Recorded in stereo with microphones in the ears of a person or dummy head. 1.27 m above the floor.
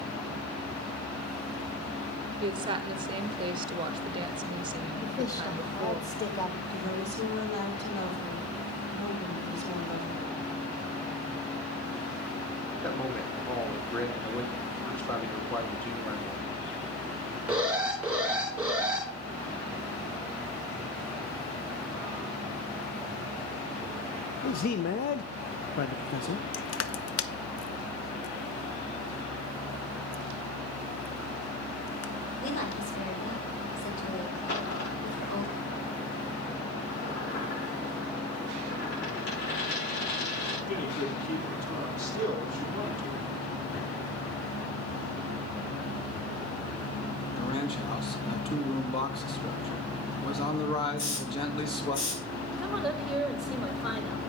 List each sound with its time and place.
2.4 s a woman speaking: 30° right (ahead or behind), 0.8 m
5.0 s a woman speaking: 25° left (ahead or behind), 1.7 m
6.7 s a woman speaking: 40° left (ahead or behind), 3 m
12.8 s a man speaking: 10° left (ahead or behind), 1.8 m
17.5 s an alarm: 5° right (ahead or behind), 3.5 m
24.4 s a man speaking: 55° left (ahead or behind), 0.6 m
26.5 s crushing: 80° left, 0.7 m
32.4 s a woman speaking: 45° left (ahead or behind), 4.5 m
34.5 s a dropped coin: 60° left (ahead or behind), 8.5 m
40.7 s a man speaking: 55° left (ahead or behind), 8.5 m
47.4 s a man speaking: 35° left (ahead or behind), 1.4 m
51.0 s a hiss: 85° left, 5 m
52.6 s a woman speaking: centre (ahead or behind), 2.0 m